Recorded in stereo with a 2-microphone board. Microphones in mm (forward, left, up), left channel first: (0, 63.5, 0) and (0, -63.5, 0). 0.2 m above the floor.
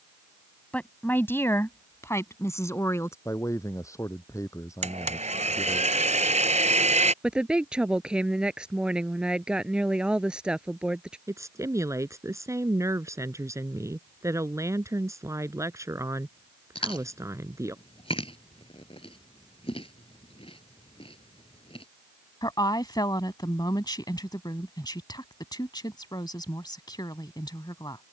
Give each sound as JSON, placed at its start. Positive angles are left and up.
{"t": 0.7, "sound": "a woman speaking", "side_deg": 10}
{"t": 3.2, "sound": "a man speaking", "side_deg": 25}
{"t": 4.8, "sound": "a blender", "side_deg": -75}
{"t": 7.2, "sound": "a woman speaking", "side_deg": -10}
{"t": 11.3, "sound": "a woman speaking", "side_deg": -25}
{"t": 16.8, "sound": "chewing", "side_deg": 50}
{"t": 22.4, "sound": "a woman speaking", "side_deg": 35}